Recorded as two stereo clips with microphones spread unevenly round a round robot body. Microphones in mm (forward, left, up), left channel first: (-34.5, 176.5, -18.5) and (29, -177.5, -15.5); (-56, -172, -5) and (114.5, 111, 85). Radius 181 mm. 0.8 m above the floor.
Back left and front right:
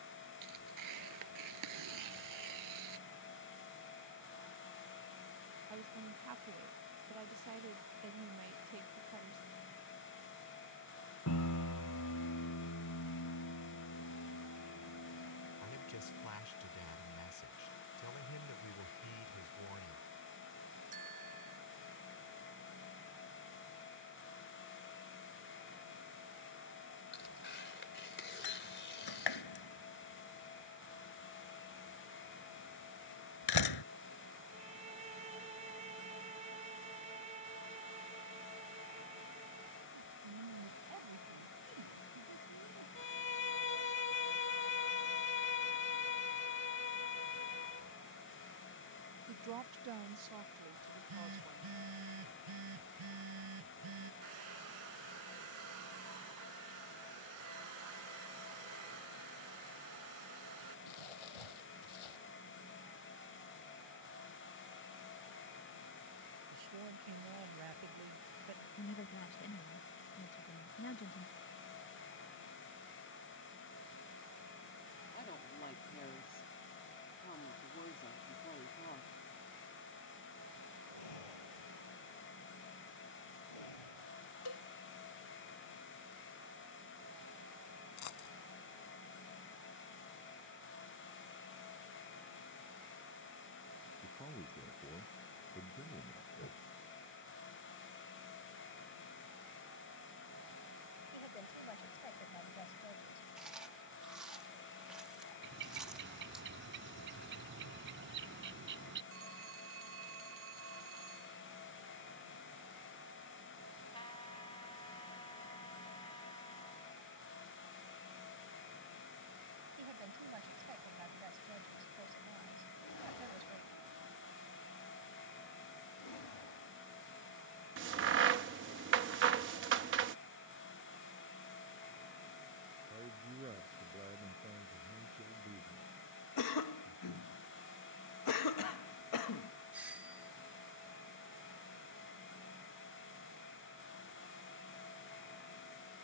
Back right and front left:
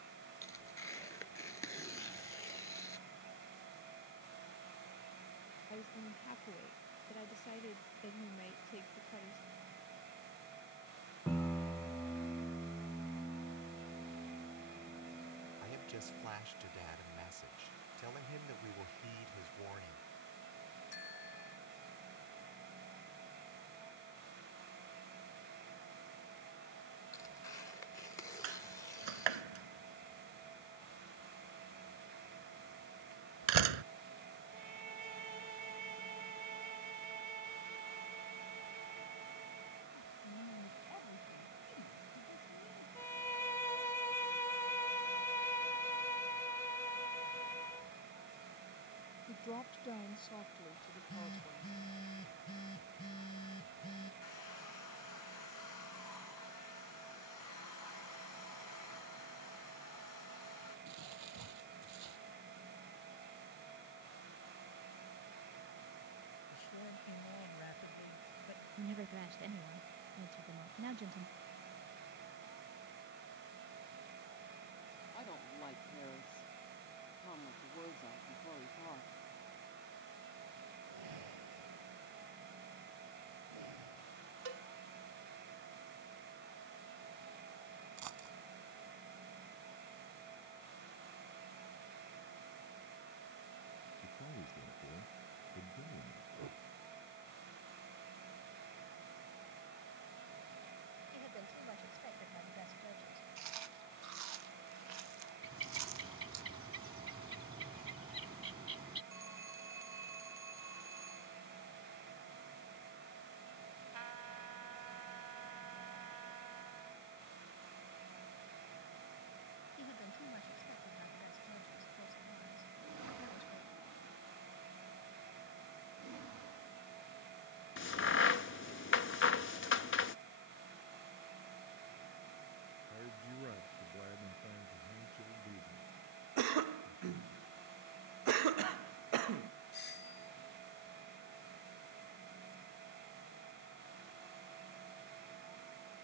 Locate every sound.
0.4 s tearing paper: 35° right
5.7 s a woman speaking: 85° right
11.3 s a piano: 150° left
15.6 s a man speaking: 55° left
20.9 s a bell: 150° right
27.1 s tearing paper: 160° left
28.4 s a door slam: 65° left
34.5 s a violin: 5° right
39.9 s a woman speaking: 95° right
43.0 s a violin: 160° left
49.3 s a woman speaking: 55° right
50.8 s a phone buzzing: 45° right
54.2 s a hair dryer: 90° right
60.9 s crumpling: 105° left
66.5 s a man speaking: 110° right
68.8 s a woman speaking: 120° left
75.1 s a woman speaking: 170° left
80.9 s a whoosh: 80° left
84.5 s a cowbell: 70° left
88.0 s a dropped coin: 100° left
94.0 s a man speaking: 175° left
96.3 s a whoosh: 35° left
101.1 s a woman speaking: 100° left
103.4 s chewing: 10° left
105.4 s a bird: 15° right
109.1 s a phone ringing: 20° right
113.9 s a trumpet: 25° left
119.8 s a woman speaking: 65° right
122.8 s a whoosh: 105° left
127.8 s a crack: 130° right
132.9 s a man speaking: 5° right
136.4 s a cough: 90° left
139.7 s a doorbell: 165° right